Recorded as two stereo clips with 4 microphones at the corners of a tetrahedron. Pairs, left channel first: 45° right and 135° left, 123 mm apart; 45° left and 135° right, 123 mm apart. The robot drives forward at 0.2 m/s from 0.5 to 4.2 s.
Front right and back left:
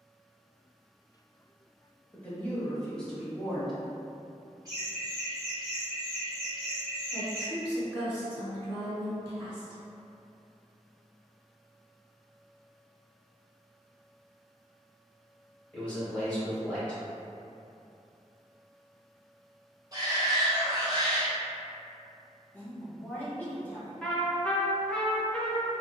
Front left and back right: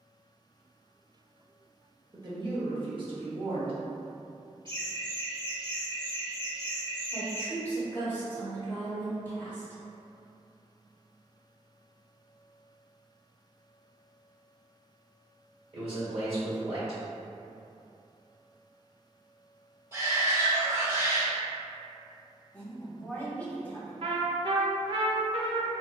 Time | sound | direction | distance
2.1 | a woman speaking | 115° right | 1.0 m
4.7 | laughter | 175° right | 1.5 m
7.1 | a woman speaking | 115° left | 1.5 m
15.7 | a man speaking | 125° right | 1.8 m
19.9 | a shout | 170° left | 1.0 m
22.5 | a woman speaking | 5° right | 0.8 m
24.0 | a trumpet | 125° right | 0.5 m